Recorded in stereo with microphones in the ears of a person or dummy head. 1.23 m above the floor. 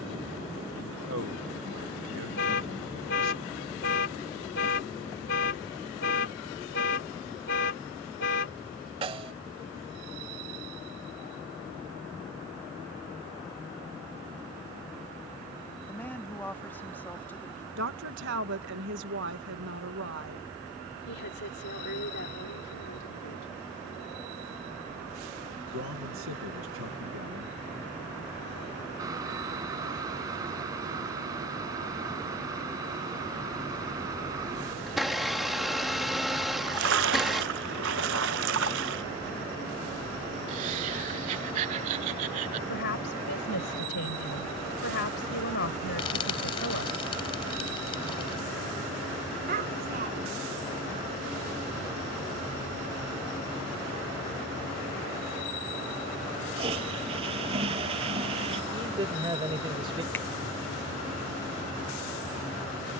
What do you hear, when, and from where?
0.7 s a man speaking: 60° right (ahead or behind)
2.4 s an alarm: 65° left (ahead or behind)
9.0 s a snare drum: 30° right (ahead or behind)
15.9 s a woman speaking: 10° left (ahead or behind)
17.8 s a woman speaking: 60° right (ahead or behind)
21.1 s a woman speaking: 60° left (ahead or behind)
25.7 s a man speaking: 65° right (ahead or behind)
29.0 s boiling: 20° right (ahead or behind)
34.9 s a blender: centre (ahead or behind)
36.4 s a splash: 65° right (ahead or behind)
40.5 s laughter: 35° right (ahead or behind)
42.7 s a woman speaking: 65° left (ahead or behind)
46.0 s frying: 30° left (ahead or behind)
49.5 s a child speaking: 40° right (ahead or behind)
56.6 s a toilet flushing: 30° right (ahead or behind)
58.7 s a man speaking: 25° right (ahead or behind)
60.1 s a finger snap: 10° left (ahead or behind)